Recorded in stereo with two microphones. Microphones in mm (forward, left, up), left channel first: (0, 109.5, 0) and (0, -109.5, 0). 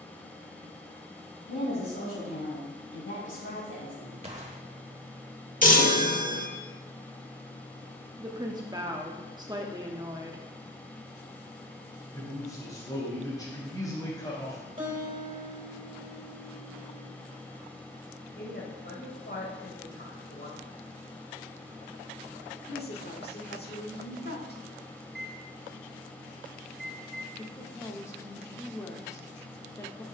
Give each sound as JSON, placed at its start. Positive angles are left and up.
{"t": 1.5, "sound": "a woman speaking", "side_deg": 65, "distance_m": 4.0}
{"t": 4.2, "sound": "a gunshot", "side_deg": -30, "distance_m": 1.0}
{"t": 5.6, "sound": "a chime", "side_deg": 40, "distance_m": 1.2}
{"t": 8.2, "sound": "a woman speaking", "side_deg": -20, "distance_m": 0.7}
{"t": 12.1, "sound": "a man speaking", "side_deg": 15, "distance_m": 3.0}
{"t": 14.8, "sound": "a guitar", "side_deg": -25, "distance_m": 3.0}
{"t": 18.4, "sound": "a woman speaking", "side_deg": 60, "distance_m": 2.5}
{"t": 22.7, "sound": "a woman speaking", "side_deg": 50, "distance_m": 1.2}
{"t": 25.0, "sound": "a microwave", "side_deg": -55, "distance_m": 1.4}
{"t": 27.4, "sound": "a woman speaking", "side_deg": 15, "distance_m": 1.0}